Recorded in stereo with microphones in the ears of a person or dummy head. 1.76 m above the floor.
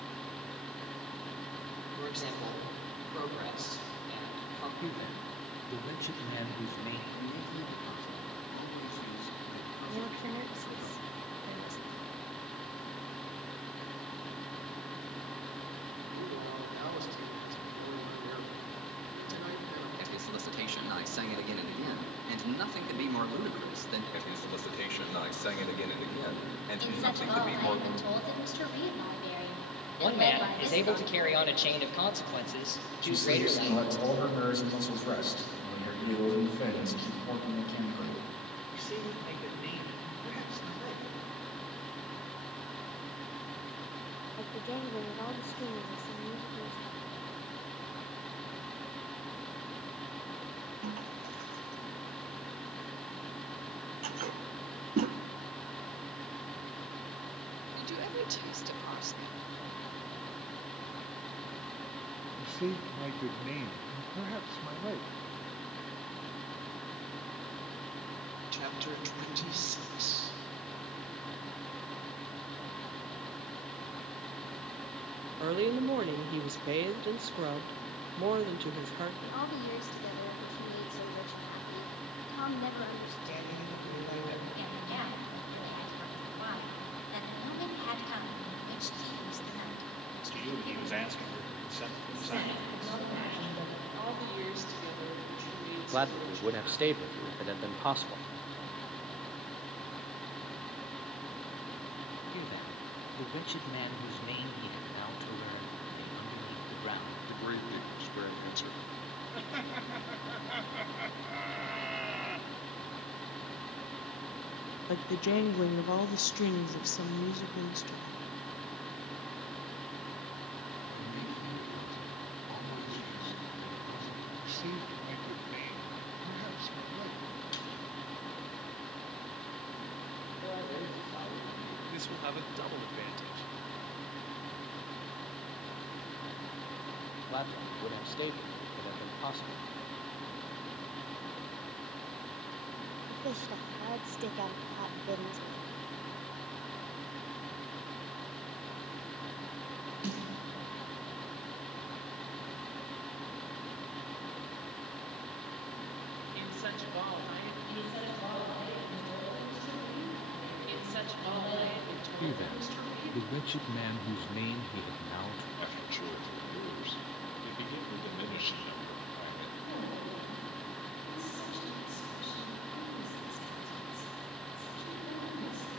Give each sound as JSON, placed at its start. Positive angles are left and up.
{"t": 2.0, "sound": "a man speaking", "side_deg": 0, "distance_m": 6.0}
{"t": 4.8, "sound": "a man speaking", "side_deg": 15, "distance_m": 2.5}
{"t": 7.1, "sound": "a man speaking", "side_deg": 60, "distance_m": 2.5}
{"t": 9.9, "sound": "a woman speaking", "side_deg": -20, "distance_m": 2.0}
{"t": 16.1, "sound": "a man speaking", "side_deg": -75, "distance_m": 4.0}
{"t": 20.0, "sound": "a man speaking", "side_deg": -80, "distance_m": 2.5}
{"t": 24.1, "sound": "a man speaking", "side_deg": 50, "distance_m": 5.0}
{"t": 26.8, "sound": "a woman speaking", "side_deg": 85, "distance_m": 4.5}
{"t": 30.0, "sound": "a man speaking", "side_deg": 50, "distance_m": 2.5}
{"t": 33.0, "sound": "a man speaking", "side_deg": 25, "distance_m": 7.0}
{"t": 38.7, "sound": "a man speaking", "side_deg": 5, "distance_m": 7.0}
{"t": 44.4, "sound": "a woman speaking", "side_deg": 10, "distance_m": 0.8}
{"t": 50.8, "sound": "a toilet flushing", "side_deg": -45, "distance_m": 0.6}
{"t": 57.8, "sound": "a woman speaking", "side_deg": -75, "distance_m": 0.8}
{"t": 62.4, "sound": "a man speaking", "side_deg": -5, "distance_m": 0.7}
{"t": 68.5, "sound": "a woman speaking", "side_deg": -30, "distance_m": 3.0}
{"t": 75.4, "sound": "a woman speaking", "side_deg": -30, "distance_m": 0.7}
{"t": 79.2, "sound": "a woman speaking", "side_deg": 60, "distance_m": 0.9}
{"t": 83.2, "sound": "a woman speaking", "side_deg": 50, "distance_m": 9.5}
{"t": 84.5, "sound": "a woman speaking", "side_deg": 80, "distance_m": 6.5}
{"t": 90.3, "sound": "a man speaking", "side_deg": -5, "distance_m": 2.0}
{"t": 92.1, "sound": "a woman speaking", "side_deg": -10, "distance_m": 7.0}
{"t": 93.8, "sound": "a woman speaking", "side_deg": -15, "distance_m": 4.0}
{"t": 95.9, "sound": "a man speaking", "side_deg": -10, "distance_m": 0.8}
{"t": 102.3, "sound": "a man speaking", "side_deg": 25, "distance_m": 1.1}
{"t": 107.3, "sound": "a man speaking", "side_deg": 80, "distance_m": 1.3}
{"t": 109.3, "sound": "laughter", "side_deg": -5, "distance_m": 2.5}
{"t": 114.9, "sound": "a woman speaking", "side_deg": 70, "distance_m": 0.6}
{"t": 120.9, "sound": "a man speaking", "side_deg": 70, "distance_m": 9.5}
{"t": 124.4, "sound": "a man speaking", "side_deg": -40, "distance_m": 1.5}
{"t": 127.5, "sound": "a snare drum", "side_deg": 25, "distance_m": 2.5}
{"t": 130.4, "sound": "a man speaking", "side_deg": 20, "distance_m": 2.5}
{"t": 131.9, "sound": "a man speaking", "side_deg": -50, "distance_m": 0.9}
{"t": 137.3, "sound": "a man speaking", "side_deg": 20, "distance_m": 1.1}
{"t": 143.1, "sound": "a woman speaking", "side_deg": -40, "distance_m": 0.8}
{"t": 150.0, "sound": "a snare drum", "side_deg": -10, "distance_m": 7.0}
{"t": 156.3, "sound": "a woman speaking", "side_deg": -70, "distance_m": 2.0}
{"t": 157.7, "sound": "a woman speaking", "side_deg": 25, "distance_m": 9.5}
{"t": 160.7, "sound": "a woman speaking", "side_deg": -45, "distance_m": 5.5}
{"t": 162.2, "sound": "a man speaking", "side_deg": 20, "distance_m": 0.5}
{"t": 165.6, "sound": "a man speaking", "side_deg": 30, "distance_m": 3.0}
{"t": 169.6, "sound": "a woman speaking", "side_deg": 35, "distance_m": 9.0}